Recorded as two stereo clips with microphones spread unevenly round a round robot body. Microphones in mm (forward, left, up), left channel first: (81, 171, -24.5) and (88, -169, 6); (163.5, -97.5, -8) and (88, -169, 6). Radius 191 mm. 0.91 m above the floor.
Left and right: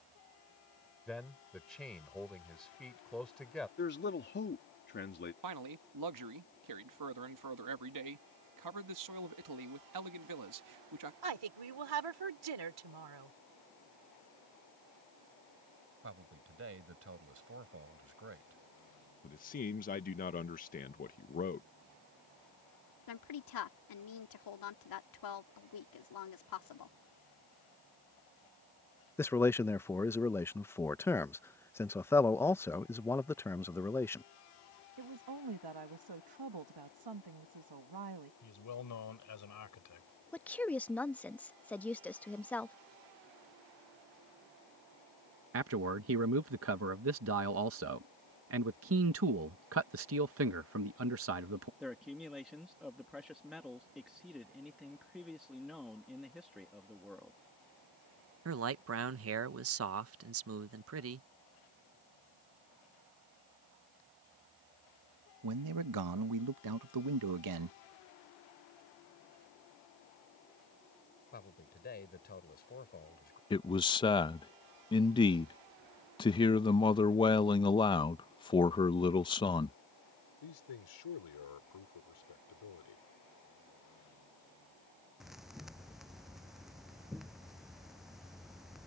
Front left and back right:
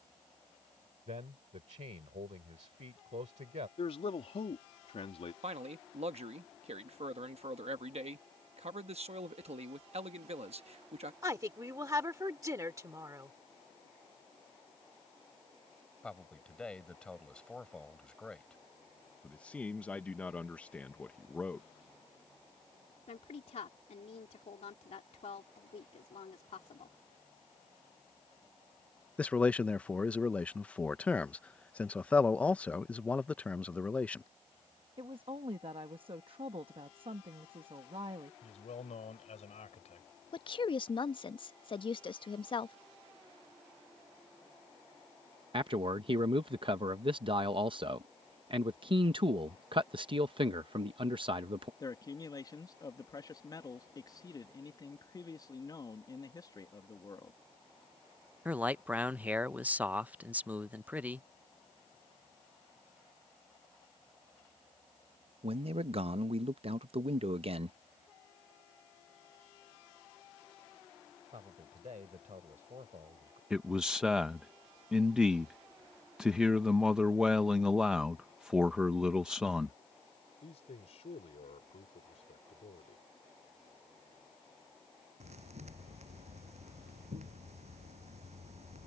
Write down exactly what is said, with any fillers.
Then, the chain holding his feet close together. There's little hope, translate. Finally, luxury, carried further and further every day, covered the soil of Italy with elegant villas, which I... I think we will have her for dinner tomorrow. Probably today the total is fourfold as great. But it seems I do not understand what he wrote. I'm pretty tough and mean to hold on to that twelve a week as long as possible. This relation, therefore, is a relation of four terms, since Othello also is one of the terms of the relation. It was only that I was so troubled about something Missus O'Reilly. He is well known as an architect. What curious nonsense, said Eustace to himself. Afterward, he removed the cover of this dial also, and with keen tool cut the steel finger from the underside of the point. Their accumulations of the precious metals exceeded anything previously known in the history of the world. Her light brown hair was soft and smooth and pretty. When they were gone, we looked out of the window again. Probably today the total is fourfold. It was sad, indeed, to hear the mother wailing aloud for her little son. These things surely are a proof of respectability.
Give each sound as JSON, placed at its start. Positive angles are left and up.
{"t": 1.1, "sound": "a man speaking", "azimuth_deg": 180}
{"t": 3.8, "sound": "a man speaking", "azimuth_deg": 35}
{"t": 5.4, "sound": "a man speaking", "azimuth_deg": -130}
{"t": 11.2, "sound": "a woman speaking", "azimuth_deg": -75}
{"t": 16.0, "sound": "a man speaking", "azimuth_deg": -40}
{"t": 19.2, "sound": "a man speaking", "azimuth_deg": 95}
{"t": 23.1, "sound": "a woman speaking", "azimuth_deg": 70}
{"t": 29.2, "sound": "a man speaking", "azimuth_deg": 40}
{"t": 35.0, "sound": "a woman speaking", "azimuth_deg": -105}
{"t": 38.4, "sound": "a man speaking", "azimuth_deg": 60}
{"t": 40.3, "sound": "a woman speaking", "azimuth_deg": 5}
{"t": 45.5, "sound": "a man speaking", "azimuth_deg": -130}
{"t": 51.8, "sound": "a man speaking", "azimuth_deg": 0}
{"t": 58.5, "sound": "a man speaking", "azimuth_deg": -55}
{"t": 65.4, "sound": "a man speaking", "azimuth_deg": -120}
{"t": 71.3, "sound": "a man speaking", "azimuth_deg": 160}
{"t": 73.5, "sound": "a man speaking", "azimuth_deg": 130}
{"t": 80.4, "sound": "a man speaking", "azimuth_deg": 80}
{"t": 85.2, "sound": "a thud", "azimuth_deg": 180}